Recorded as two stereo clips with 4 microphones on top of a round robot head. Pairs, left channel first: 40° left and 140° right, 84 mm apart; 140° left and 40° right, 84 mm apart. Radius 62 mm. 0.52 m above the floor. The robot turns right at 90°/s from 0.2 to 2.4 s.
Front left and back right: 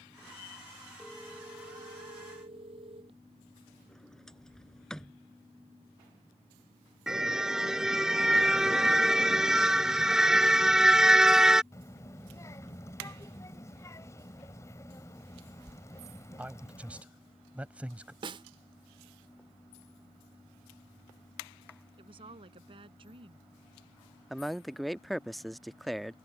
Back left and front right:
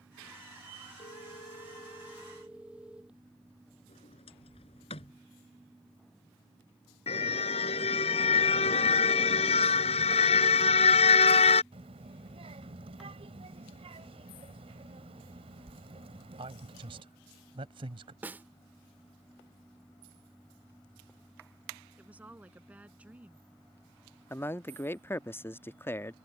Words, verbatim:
I would just let things go. It was all like a bad dream. Among the great purposes declared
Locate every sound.
1.0 s a phone ringing: 115° left; by 3.2 s 120° right
3.9 s a sliding door: 125° left
7.1 s a car horn: 135° left
11.7 s a child speaking: 20° right
16.4 s a man speaking: 65° right
18.2 s a snare drum: 110° right
22.0 s a woman speaking: 115° right
24.3 s a man speaking: 125° left